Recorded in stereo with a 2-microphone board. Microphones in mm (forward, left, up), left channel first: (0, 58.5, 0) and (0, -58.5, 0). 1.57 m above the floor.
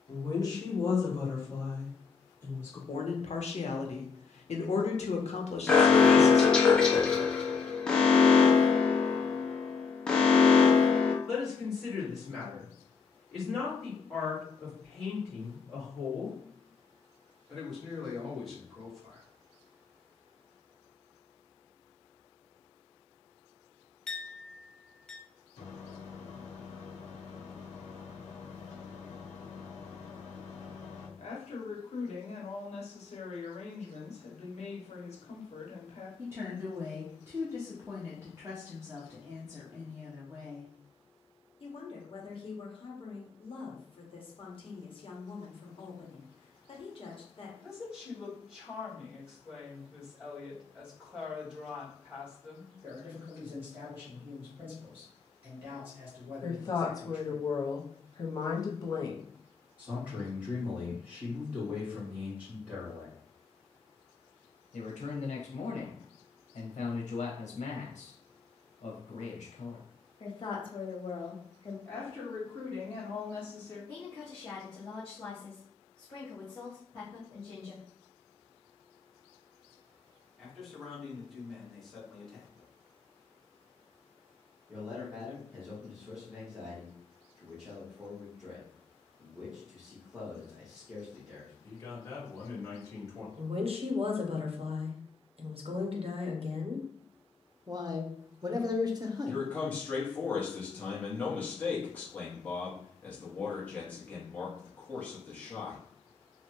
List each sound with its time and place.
0.1 s a woman speaking: 35° left (ahead or behind), 0.9 m; by 2.8 s 20° left (ahead or behind), 2.5 m
2.9 s a man speaking: 65° left (ahead or behind), 0.7 m
5.7 s an alarm: 5° left (ahead or behind), 0.7 m
11.2 s a man speaking: centre (ahead or behind), 1.9 m
17.5 s a man speaking: centre (ahead or behind), 1.5 m
24.1 s a clink: 5° left (ahead or behind), 0.7 m
25.6 s a microwave: 75° left (ahead or behind), 0.9 m
31.2 s a woman speaking: 65° left (ahead or behind), 1.0 m
36.2 s a woman speaking: 20° right (ahead or behind), 0.6 m
41.6 s a woman speaking: 50° left (ahead or behind), 1.0 m
47.6 s a woman speaking: 10° right (ahead or behind), 1.5 m
52.8 s a man speaking: 20° right (ahead or behind), 1.5 m
56.4 s a woman speaking: 35° left (ahead or behind), 0.6 m
59.8 s a man speaking: 15° right (ahead or behind), 1.9 m
64.7 s a man speaking: 80° left, 1.0 m
70.2 s a woman speaking: 45° left (ahead or behind), 0.8 m
71.8 s a woman speaking: 15° left (ahead or behind), 1.4 m
73.9 s a woman speaking: 30° left (ahead or behind), 1.5 m
80.4 s a man speaking: centre (ahead or behind), 1.4 m
84.7 s a man speaking: 10° right (ahead or behind), 1.1 m
91.6 s a man speaking: 25° left (ahead or behind), 1.5 m
93.4 s a woman speaking: 55° right (ahead or behind), 0.6 m
97.7 s a man speaking: 35° right (ahead or behind), 0.5 m
99.3 s a man speaking: 15° left (ahead or behind), 0.9 m